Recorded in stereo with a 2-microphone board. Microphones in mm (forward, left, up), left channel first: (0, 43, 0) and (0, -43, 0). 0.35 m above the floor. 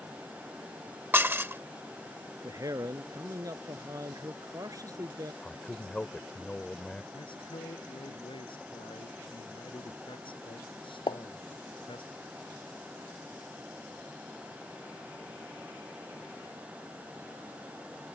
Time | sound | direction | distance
1.1 | dishes clattering | 25° right (ahead or behind) | ?
2.4 | a man speaking | 45° right (ahead or behind) | ?
5.4 | a man speaking | 15° left (ahead or behind) | ?
7.1 | a man speaking | 80° left | ?
11.1 | a pop | 75° left (ahead or behind) | ?